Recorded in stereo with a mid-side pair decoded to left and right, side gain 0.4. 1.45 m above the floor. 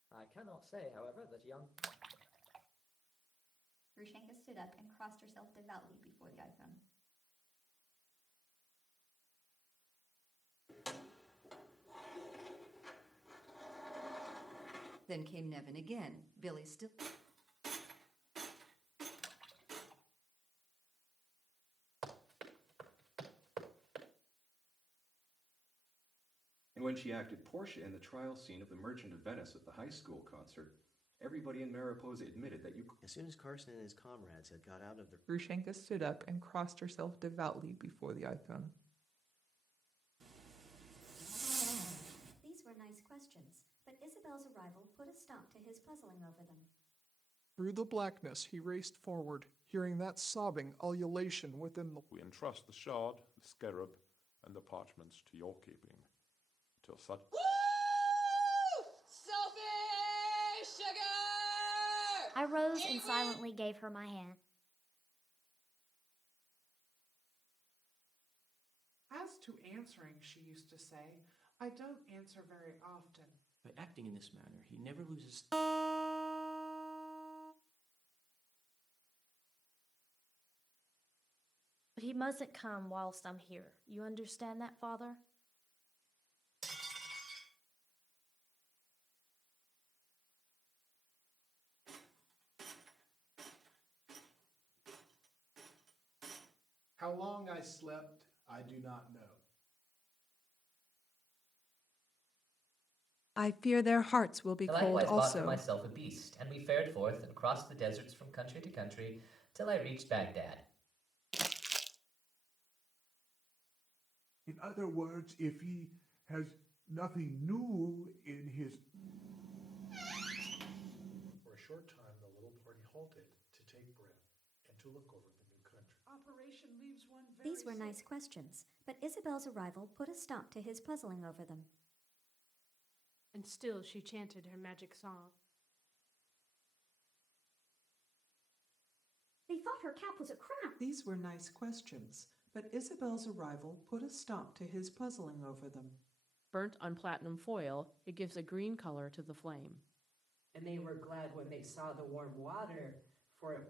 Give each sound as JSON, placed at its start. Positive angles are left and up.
{"t": 0.1, "sound": "a man speaking", "azimuth_deg": 30, "distance_m": 1.3}
{"t": 1.8, "sound": "a splash", "azimuth_deg": -40, "distance_m": 0.6}
{"t": 4.0, "sound": "a woman speaking", "azimuth_deg": -20, "distance_m": 3.5}
{"t": 10.7, "sound": "keys jangling", "azimuth_deg": 5, "distance_m": 2.0}
{"t": 15.1, "sound": "a woman speaking", "azimuth_deg": -35, "distance_m": 1.6}
{"t": 17.0, "sound": "a rattle", "azimuth_deg": -60, "distance_m": 2.0}
{"t": 19.2, "sound": "a splash", "azimuth_deg": -35, "distance_m": 3.5}
{"t": 22.0, "sound": "running footsteps", "azimuth_deg": -70, "distance_m": 6.0}
{"t": 26.8, "sound": "a man speaking", "azimuth_deg": -35, "distance_m": 3.0}
{"t": 33.0, "sound": "a man speaking", "azimuth_deg": 30, "distance_m": 1.3}
{"t": 35.3, "sound": "a woman speaking", "azimuth_deg": -55, "distance_m": 0.8}
{"t": 40.2, "sound": "a zipper", "azimuth_deg": -70, "distance_m": 3.5}
{"t": 42.4, "sound": "a woman speaking", "azimuth_deg": -40, "distance_m": 3.5}
{"t": 47.6, "sound": "a woman speaking", "azimuth_deg": -30, "distance_m": 0.5}
{"t": 52.1, "sound": "a man speaking", "azimuth_deg": 60, "distance_m": 0.7}
{"t": 57.3, "sound": "a shout", "azimuth_deg": -60, "distance_m": 4.0}
{"t": 62.4, "sound": "a woman speaking", "azimuth_deg": -5, "distance_m": 0.8}
{"t": 69.1, "sound": "a woman speaking", "azimuth_deg": -60, "distance_m": 2.5}
{"t": 73.6, "sound": "a man speaking", "azimuth_deg": -50, "distance_m": 1.6}
{"t": 75.5, "sound": "a guitar", "azimuth_deg": -15, "distance_m": 0.7}
{"t": 82.0, "sound": "a woman speaking", "azimuth_deg": -10, "distance_m": 0.9}
{"t": 86.6, "sound": "dishes clattering", "azimuth_deg": -50, "distance_m": 4.0}
{"t": 91.9, "sound": "a rattle", "azimuth_deg": -60, "distance_m": 1.8}
{"t": 97.0, "sound": "a man speaking", "azimuth_deg": -65, "distance_m": 2.5}
{"t": 103.4, "sound": "a woman speaking", "azimuth_deg": 35, "distance_m": 0.5}
{"t": 104.7, "sound": "a man speaking", "azimuth_deg": -70, "distance_m": 5.5}
{"t": 111.3, "sound": "crumpling", "azimuth_deg": -15, "distance_m": 0.6}
{"t": 114.5, "sound": "a man speaking", "azimuth_deg": -25, "distance_m": 1.1}
{"t": 118.9, "sound": "a squeak", "azimuth_deg": -40, "distance_m": 2.0}
{"t": 121.5, "sound": "a man speaking", "azimuth_deg": -65, "distance_m": 4.0}
{"t": 126.1, "sound": "a woman speaking", "azimuth_deg": -40, "distance_m": 3.5}
{"t": 127.4, "sound": "a woman speaking", "azimuth_deg": -40, "distance_m": 1.0}
{"t": 133.3, "sound": "a woman speaking", "azimuth_deg": -15, "distance_m": 1.1}
{"t": 139.5, "sound": "a woman speaking", "azimuth_deg": -50, "distance_m": 1.1}
{"t": 140.8, "sound": "a woman speaking", "azimuth_deg": -25, "distance_m": 2.0}
{"t": 146.5, "sound": "a woman speaking", "azimuth_deg": -5, "distance_m": 0.6}
{"t": 150.5, "sound": "a woman speaking", "azimuth_deg": -70, "distance_m": 5.5}